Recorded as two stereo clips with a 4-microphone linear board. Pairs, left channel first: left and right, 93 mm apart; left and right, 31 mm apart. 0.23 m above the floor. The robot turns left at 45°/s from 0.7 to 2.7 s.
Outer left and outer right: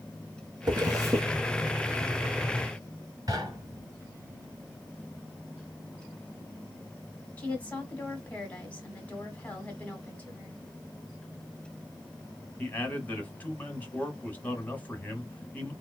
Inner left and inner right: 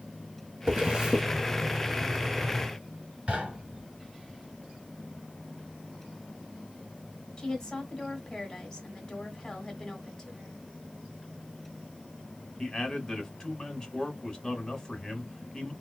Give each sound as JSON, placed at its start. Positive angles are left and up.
{"t": 0.7, "sound": "a zipper", "side_deg": -50, "distance_m": 1.0}
{"t": 3.3, "sound": "knocking", "side_deg": -35, "distance_m": 2.5}
{"t": 7.4, "sound": "a woman speaking", "side_deg": 15, "distance_m": 1.6}
{"t": 12.6, "sound": "a man speaking", "side_deg": 15, "distance_m": 1.3}